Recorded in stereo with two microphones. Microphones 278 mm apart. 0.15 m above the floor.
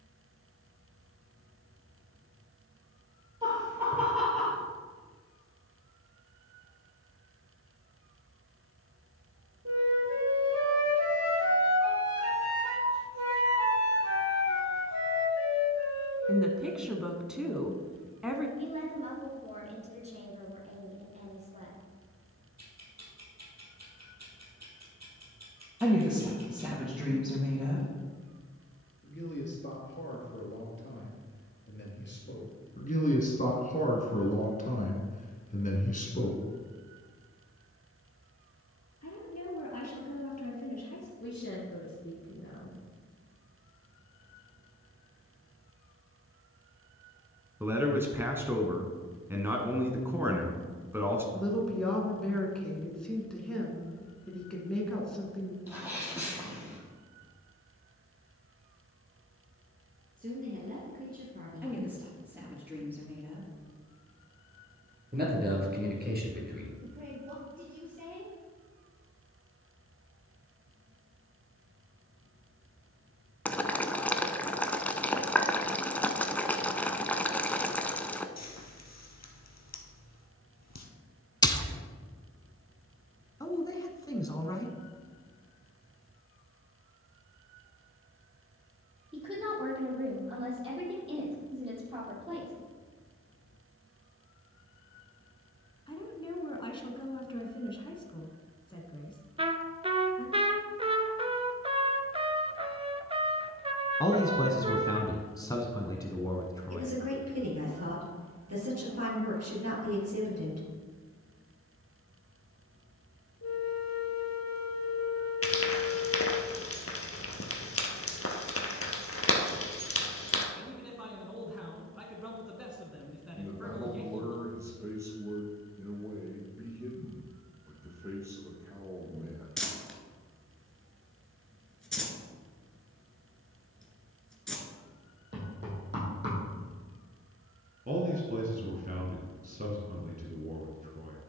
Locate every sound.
3.4 s laughter: 15° right (ahead or behind), 2.5 m; by 4.6 s 5° left (ahead or behind), 2.5 m
9.7 s a flute: 75° right (ahead or behind), 4 m
16.3 s a woman speaking: centre (ahead or behind), 1.1 m
18.6 s a woman speaking: 25° right (ahead or behind), 1.9 m
22.6 s ticking: 70° right (ahead or behind), 3 m
25.8 s a woman speaking: 5° right (ahead or behind), 3.5 m
29.0 s a man speaking: 40° left (ahead or behind), 3 m
32.8 s a man speaking: 30° left (ahead or behind), 1.8 m
39.0 s a woman speaking: 65° left (ahead or behind), 3 m
41.2 s a woman speaking: 40° left (ahead or behind), 2.5 m
47.6 s a man speaking: 10° right (ahead or behind), 1.3 m
51.3 s a woman speaking: 5° left (ahead or behind), 2.0 m
55.7 s a sneeze: 5° right (ahead or behind), 4 m
60.2 s a woman speaking: 30° right (ahead or behind), 1.5 m
61.6 s a woman speaking: 5° right (ahead or behind), 4 m
65.1 s a man speaking: 35° right (ahead or behind), 3 m
66.8 s a woman speaking: 30° right (ahead or behind), 3 m
73.5 s boiling: 5° left (ahead or behind), 0.6 m
78.4 s frying: 75° left (ahead or behind), 1.4 m
81.4 s a splash: 15° left (ahead or behind), 0.7 m
83.4 s a man speaking: 15° left (ahead or behind), 1.1 m
89.1 s a woman speaking: 20° right (ahead or behind), 4.5 m
95.9 s a woman speaking: 15° left (ahead or behind), 1.2 m
99.4 s a trumpet: 20° right (ahead or behind), 0.7 m
104.0 s a man speaking: 15° left (ahead or behind), 1.1 m
106.7 s a woman speaking: 65° right (ahead or behind), 4 m
113.4 s a flute: 70° left (ahead or behind), 0.8 m
115.4 s frying: 55° left (ahead or behind), 1.3 m
120.5 s a man speaking: 5° right (ahead or behind), 1.9 m
123.3 s a man speaking: 10° right (ahead or behind), 3 m
129.6 s crumpling: centre (ahead or behind), 1.5 m
135.3 s knocking: 40° right (ahead or behind), 4.5 m
137.9 s a man speaking: 30° right (ahead or behind), 1.6 m